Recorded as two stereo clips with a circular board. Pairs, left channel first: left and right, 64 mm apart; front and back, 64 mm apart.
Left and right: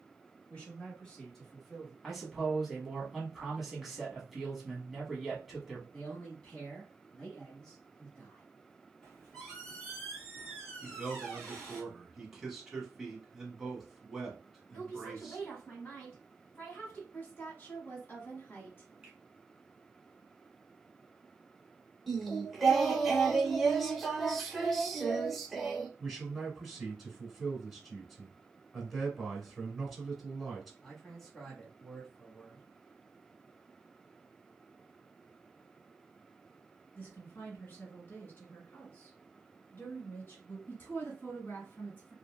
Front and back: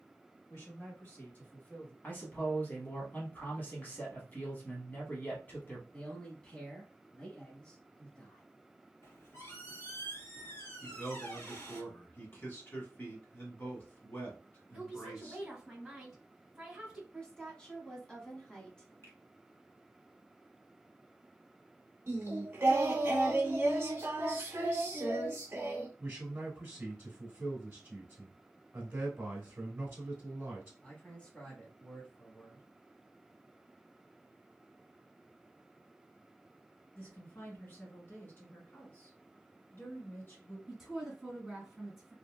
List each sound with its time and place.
0.5 s a man speaking: 30° left, 1.9 m; by 1.9 s 25° right, 1.3 m
2.0 s a man speaking: 5° right, 1.1 m
5.9 s a man speaking: 45° left, 1.0 m
9.0 s a squeak: 15° left, 2 m
10.8 s a man speaking: 10° right, 1.1 m
14.7 s a woman speaking: 105° left, 1.3 m
17.1 s a woman speaking: 65° left, 1.3 m
19.0 s a finger snap: 20° right, 1.3 m
22.1 s singing: straight behind, 0.7 m
26.0 s a man speaking: 170° right, 1.0 m
30.8 s a man speaking: 15° left, 1.1 m
37.0 s a woman speaking: 45° left, 1.6 m
40.7 s a woman speaking: 100° left, 1.9 m